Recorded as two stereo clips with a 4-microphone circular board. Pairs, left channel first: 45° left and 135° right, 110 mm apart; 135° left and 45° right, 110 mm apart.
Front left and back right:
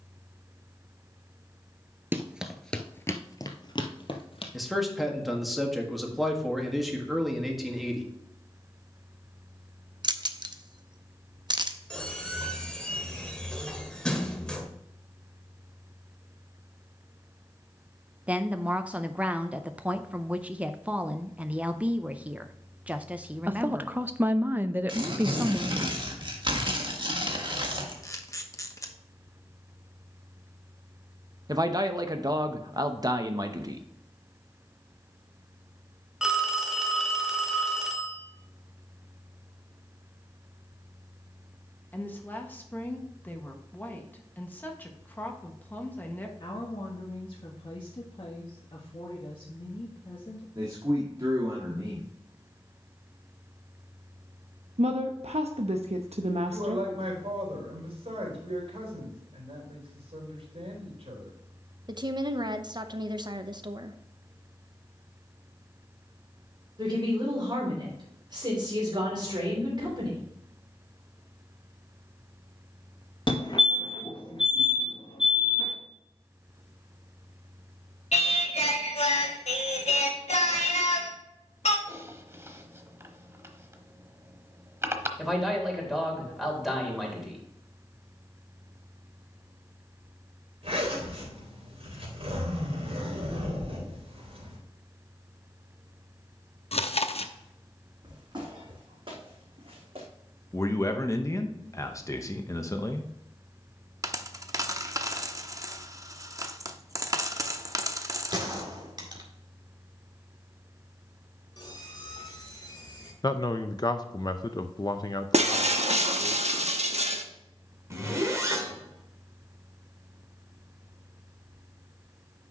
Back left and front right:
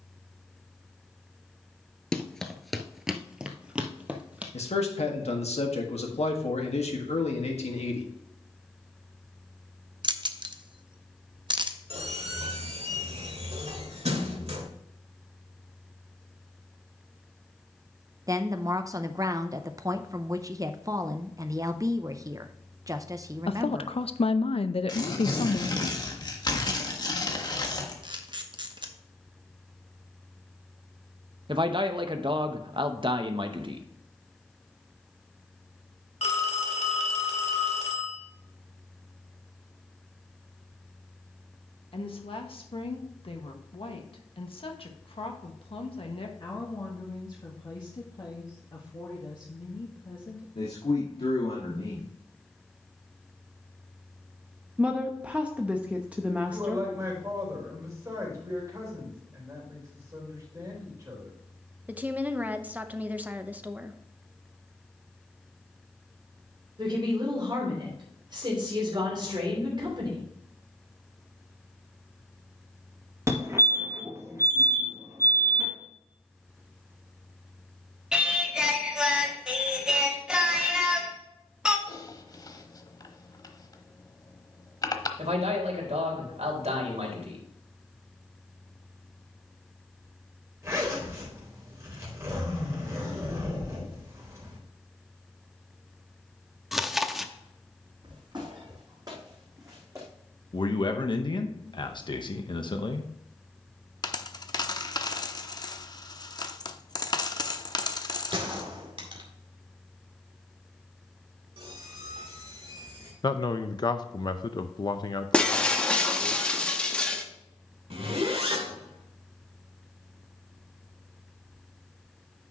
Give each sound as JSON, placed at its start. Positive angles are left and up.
{"t": 2.1, "sound": "running footsteps", "azimuth_deg": -155, "distance_m": 1.0}
{"t": 4.5, "sound": "a man speaking", "azimuth_deg": 135, "distance_m": 1.6}
{"t": 10.0, "sound": "keys jangling", "azimuth_deg": -90, "distance_m": 0.6}
{"t": 11.9, "sound": "a squeak", "azimuth_deg": -35, "distance_m": 1.4}
{"t": 18.3, "sound": "a woman speaking", "azimuth_deg": -70, "distance_m": 0.5}
{"t": 23.5, "sound": "a woman speaking", "azimuth_deg": 155, "distance_m": 0.6}
{"t": 24.9, "sound": "tearing paper", "azimuth_deg": -175, "distance_m": 1.4}
{"t": 28.0, "sound": "a camera shutter", "azimuth_deg": -10, "distance_m": 0.9}
{"t": 31.5, "sound": "a man speaking", "azimuth_deg": -85, "distance_m": 0.7}
{"t": 36.2, "sound": "a phone ringing", "azimuth_deg": 140, "distance_m": 2.0}
{"t": 41.9, "sound": "a woman speaking", "azimuth_deg": 115, "distance_m": 1.5}
{"t": 46.4, "sound": "a woman speaking", "azimuth_deg": 85, "distance_m": 1.4}
{"t": 50.5, "sound": "a man speaking", "azimuth_deg": 170, "distance_m": 1.6}
{"t": 54.8, "sound": "a woman speaking", "azimuth_deg": -125, "distance_m": 0.7}
{"t": 56.5, "sound": "a man speaking", "azimuth_deg": -105, "distance_m": 4.0}
{"t": 61.9, "sound": "a woman speaking", "azimuth_deg": -115, "distance_m": 0.8}
{"t": 66.8, "sound": "a woman speaking", "azimuth_deg": -90, "distance_m": 3.0}
{"t": 73.3, "sound": "a fire alarm", "azimuth_deg": 15, "distance_m": 1.9}
{"t": 78.1, "sound": "singing", "azimuth_deg": 40, "distance_m": 1.4}
{"t": 81.9, "sound": "typing on a keyboard", "azimuth_deg": 170, "distance_m": 1.0}
{"t": 85.2, "sound": "a man speaking", "azimuth_deg": -45, "distance_m": 3.0}
{"t": 90.6, "sound": "a zipper", "azimuth_deg": -110, "distance_m": 3.5}
{"t": 96.7, "sound": "chewing", "azimuth_deg": 40, "distance_m": 0.7}
{"t": 98.0, "sound": "footsteps", "azimuth_deg": -90, "distance_m": 3.5}
{"t": 100.5, "sound": "a man speaking", "azimuth_deg": 100, "distance_m": 0.9}
{"t": 104.0, "sound": "a dropped coin", "azimuth_deg": 175, "distance_m": 0.6}
{"t": 108.3, "sound": "a gunshot", "azimuth_deg": -85, "distance_m": 1.9}
{"t": 111.6, "sound": "a squeak", "azimuth_deg": -5, "distance_m": 1.9}
{"t": 113.2, "sound": "a man speaking", "azimuth_deg": 90, "distance_m": 0.5}
{"t": 115.3, "sound": "breaking glass", "azimuth_deg": -145, "distance_m": 1.0}
{"t": 117.9, "sound": "a zipper", "azimuth_deg": -75, "distance_m": 1.8}